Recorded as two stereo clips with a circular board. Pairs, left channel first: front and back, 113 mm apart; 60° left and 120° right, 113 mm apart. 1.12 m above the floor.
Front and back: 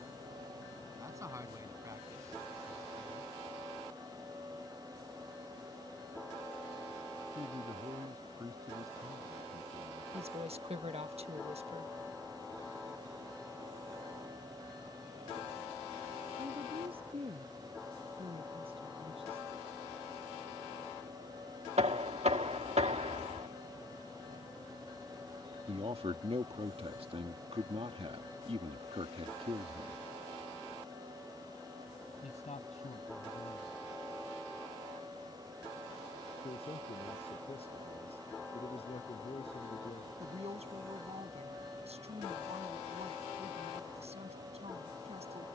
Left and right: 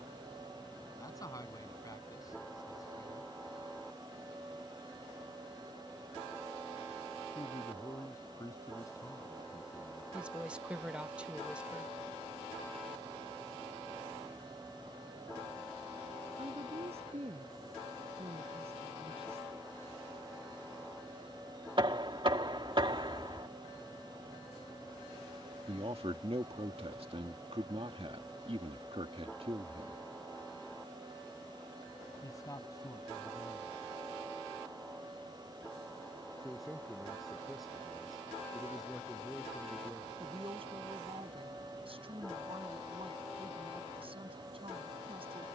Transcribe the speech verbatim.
That's a hard way to practice, says Peter. He'll be the holiest priest of his time, he said. His voice quivered off to a whisper. Will the bees hear? Came the question anxiously. He offered no protest and could not have, even if Kirk had killed him. He stopped short of his own. Kirk's implements the pistol was, but it was like a voice from the dead. The wheels were revolving, a stream of violet light floating out of the central tone, casting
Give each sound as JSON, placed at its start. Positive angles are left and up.
{"t": 1.0, "sound": "a man speaking", "azimuth_deg": 120}
{"t": 7.3, "sound": "a man speaking", "azimuth_deg": 125}
{"t": 10.1, "sound": "a woman speaking", "azimuth_deg": 160}
{"t": 16.4, "sound": "a woman speaking", "azimuth_deg": -145}
{"t": 21.8, "sound": "knocking", "azimuth_deg": -165}
{"t": 25.7, "sound": "a man speaking", "azimuth_deg": -150}
{"t": 32.2, "sound": "a man speaking", "azimuth_deg": 0}
{"t": 36.4, "sound": "a man speaking", "azimuth_deg": -30}
{"t": 40.2, "sound": "a woman speaking", "azimuth_deg": -155}